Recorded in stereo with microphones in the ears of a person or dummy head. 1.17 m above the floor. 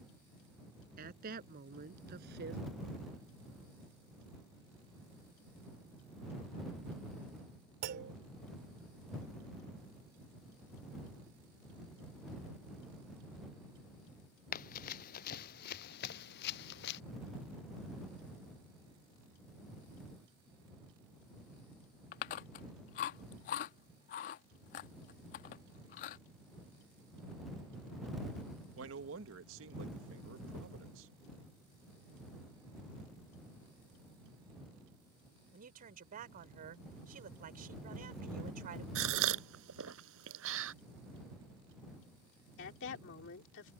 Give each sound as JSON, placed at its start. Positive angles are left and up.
{"t": 1.0, "sound": "a woman speaking", "side_deg": -50}
{"t": 7.8, "sound": "a clunk", "side_deg": -55}
{"t": 14.5, "sound": "running footsteps", "side_deg": 50}
{"t": 22.1, "sound": "chewing", "side_deg": 45}
{"t": 28.8, "sound": "a man speaking", "side_deg": -70}
{"t": 35.5, "sound": "a man speaking", "side_deg": -45}
{"t": 39.0, "sound": "a gasp", "side_deg": -80}
{"t": 42.6, "sound": "a woman speaking", "side_deg": 70}